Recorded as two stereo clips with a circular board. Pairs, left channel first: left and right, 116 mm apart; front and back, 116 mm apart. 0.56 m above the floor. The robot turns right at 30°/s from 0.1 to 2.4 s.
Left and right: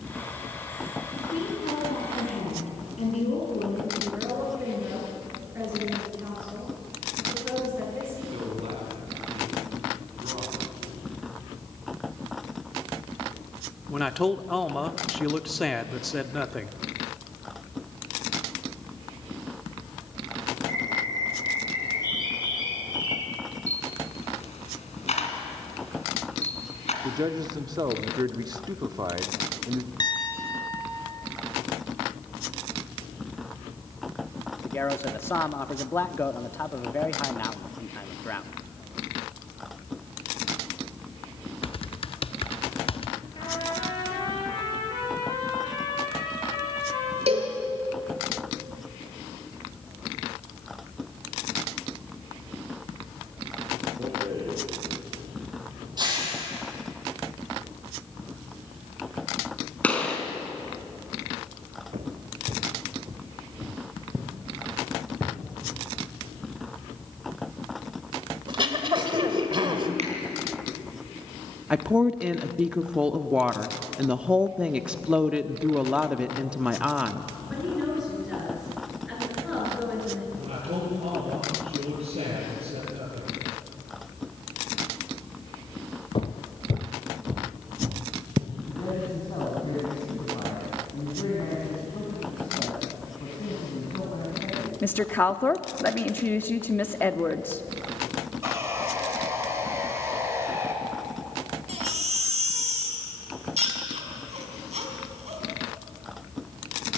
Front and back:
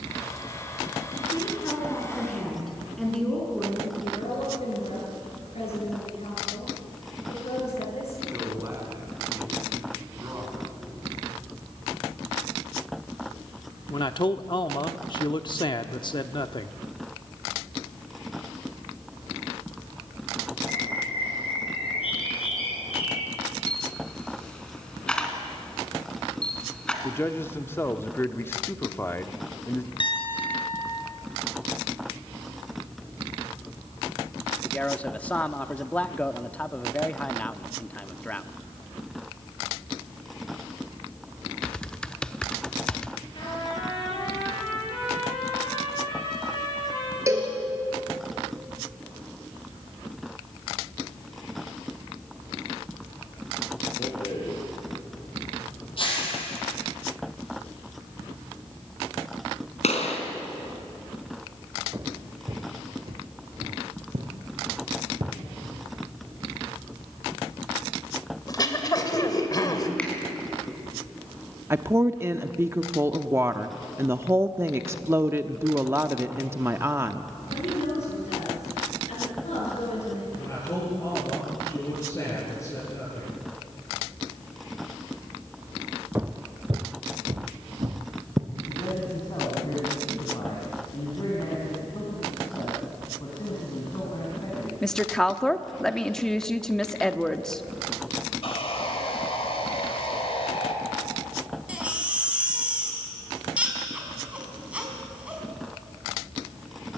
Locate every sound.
1.2 s a woman speaking: 45° left, 6.5 m; by 3.9 s 85° left, 6.5 m
4.0 s a woman speaking: 20° right, 8.5 m
8.3 s a man speaking: 115° right, 5.5 m
13.9 s a man speaking: straight ahead, 0.8 m
20.6 s a bird: 35° left, 7.5 m
23.7 s a camera shutter: 80° left, 3 m
27.0 s a man speaking: 60° right, 0.9 m
30.0 s a piano: 40° left, 3.5 m
34.6 s a man speaking: 55° left, 0.6 m
41.6 s typing on a keyboard: 80° left, 0.6 m
43.4 s a trumpet: 45° left, 9 m
47.3 s a cowbell: 120° right, 4 m
54.0 s a rattle: 40° right, 6 m
59.8 s a gunshot: 10° left, 3.5 m
61.9 s footsteps: 115° right, 2.5 m; by 65.3 s 175° left, 4 m
68.5 s throat clearing: 50° right, 2 m
70.0 s a finger snap: 80° right, 5 m
71.7 s a woman speaking: 155° right, 0.7 m
77.5 s a woman speaking: 5° right, 9.5 m
80.4 s a man speaking: 65° right, 7.5 m
86.2 s footsteps: 110° left, 1.0 m; by 88.5 s 130° right, 1.3 m
88.7 s a man speaking: 45° left, 5 m
94.8 s a woman speaking: 70° left, 0.9 m
98.4 s sawing: 25° right, 3.5 m
101.7 s a baby crying: 100° right, 4 m